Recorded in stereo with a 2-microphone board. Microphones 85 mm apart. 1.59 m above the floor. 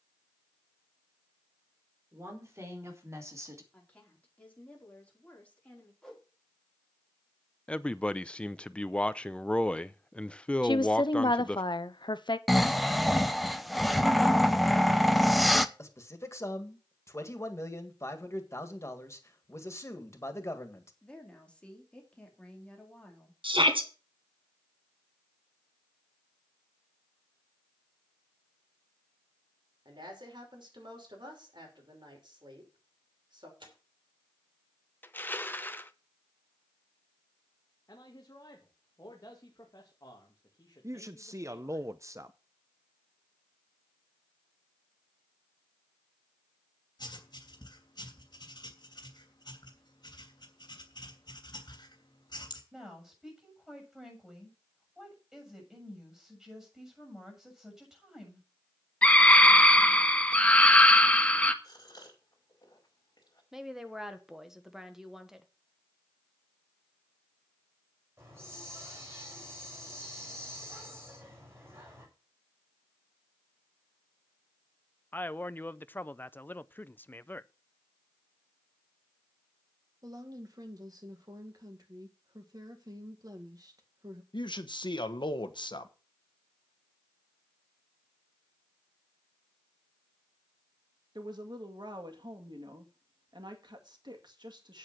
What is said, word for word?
One thing of necessity. A cat is Nibbler's worst enemy. Everybody seemed to be watching Roy, and Phil She was walked sitting by onto the the fire, her face. A specific sum, twenty-one million five hundred thousand dollars, was assumed by the government. There now, see, it can't rain yet a while. Shut! And as it happens to most of us after the night's sleep, so... Am I his rival, or does he profess arms that he should... You should see a lord, son. Now, speaking quite frankly, what is it in you suggests these remarks at such a time? Maybe they were out of boys of the brand you wanted. I warn you of the trouble that a little prudence may avert. Alone and friendless in a foreign country, her fair fame blemished, her... You should see a lord, son. There was a little row at home, you know, and I cut sticks just to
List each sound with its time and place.
2.1 s a woman speaking: 35° right (ahead or behind), 4.5 m
3.7 s a woman speaking: 15° left (ahead or behind), 5 m
6.0 s a whoosh: 5° left (ahead or behind), 5 m
7.7 s a man speaking: 15° left (ahead or behind), 0.6 m
10.6 s a woman speaking: 65° left (ahead or behind), 0.7 m
12.5 s snoring: centre (ahead or behind), 0.7 m
15.8 s a man speaking: 35° left (ahead or behind), 1.9 m
21.0 s a woman speaking: 15° left (ahead or behind), 3 m
23.4 s a shout: 85° right, 1.8 m
29.9 s a woman speaking: 60° right (ahead or behind), 5.5 m
33.6 s tearing paper: 70° right (ahead or behind), 2.5 m
35.0 s crushing: 20° left (ahead or behind), 0.7 m
37.9 s a man speaking: 45° left (ahead or behind), 2.5 m
40.8 s a man speaking: 35° right (ahead or behind), 0.6 m
47.0 s writing: 55° left (ahead or behind), 3 m
52.7 s a woman speaking: 5° right (ahead or behind), 7.5 m
59.0 s a scream: 15° left (ahead or behind), 1.7 m
61.6 s a gasp: 50° left (ahead or behind), 4.5 m
63.5 s a woman speaking: 5° right (ahead or behind), 1.5 m
68.2 s a hiss: 30° right (ahead or behind), 6.5 m
75.1 s a man speaking: 25° left (ahead or behind), 0.5 m
80.0 s a woman speaking: 50° right (ahead or behind), 1.8 m
84.3 s a man speaking: 65° left (ahead or behind), 1.2 m
91.2 s a woman speaking: 60° right (ahead or behind), 2 m